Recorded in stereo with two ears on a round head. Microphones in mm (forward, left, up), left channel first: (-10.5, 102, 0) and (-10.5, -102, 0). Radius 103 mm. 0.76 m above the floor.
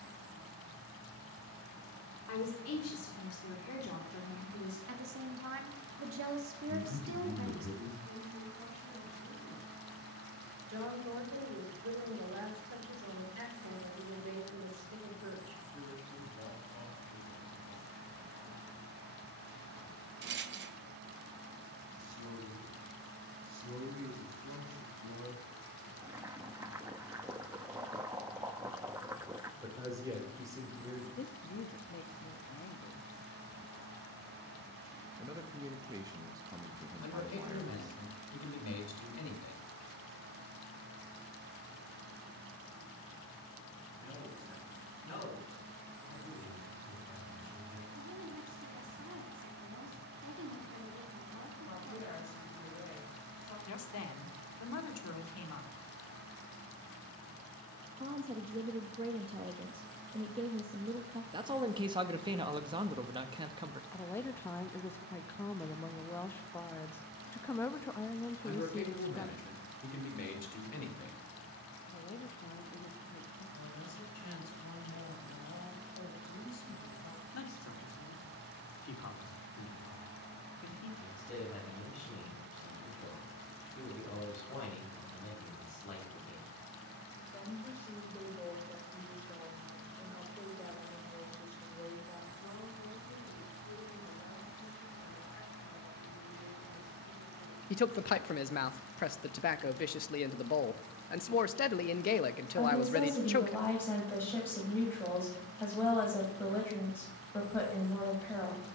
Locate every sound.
2.3 s a woman speaking: 65° left (ahead or behind), 1.9 m
4.9 s a woman speaking: 65° right (ahead or behind), 1.7 m
6.7 s a man speaking: 65° left (ahead or behind), 4.5 m
8.0 s a woman speaking: 30° left (ahead or behind), 6 m
10.7 s a woman speaking: 70° right (ahead or behind), 3 m
15.7 s a man speaking: 60° left (ahead or behind), 5 m
20.2 s a rattle: 50° right (ahead or behind), 0.6 m
21.9 s a man speaking: 60° right (ahead or behind), 3.5 m
26.0 s boiling: 10° right (ahead or behind), 0.6 m
29.6 s a man speaking: 15° right (ahead or behind), 2.5 m
31.2 s a woman speaking: 50° left (ahead or behind), 0.8 m
35.2 s a man speaking: 15° right (ahead or behind), 0.7 m
37.0 s a man speaking: 70° left (ahead or behind), 3 m
43.9 s a man speaking: 25° left (ahead or behind), 6.5 m
46.0 s a man speaking: 25° left (ahead or behind), 7 m
48.0 s a woman speaking: 55° right (ahead or behind), 2 m
51.6 s a woman speaking: 40° left (ahead or behind), 5 m
53.7 s a woman speaking: 70° left (ahead or behind), 1.8 m
58.0 s a woman speaking: 25° right (ahead or behind), 0.7 m
61.3 s a man speaking: 20° right (ahead or behind), 0.7 m
63.9 s a woman speaking: 10° left (ahead or behind), 0.6 m
68.4 s a man speaking: 40° left (ahead or behind), 2.5 m
71.8 s a woman speaking: 40° left (ahead or behind), 0.8 m
73.5 s a man speaking: 70° left (ahead or behind), 3.5 m
77.3 s a man speaking: 65° left (ahead or behind), 2.5 m
81.0 s a man speaking: 35° left (ahead or behind), 4 m
87.3 s a woman speaking: 10° left (ahead or behind), 3 m
92.4 s a woman speaking: 45° left (ahead or behind), 5.5 m
97.7 s a man speaking: 40° left (ahead or behind), 0.5 m
102.6 s a woman speaking: 10° left (ahead or behind), 4 m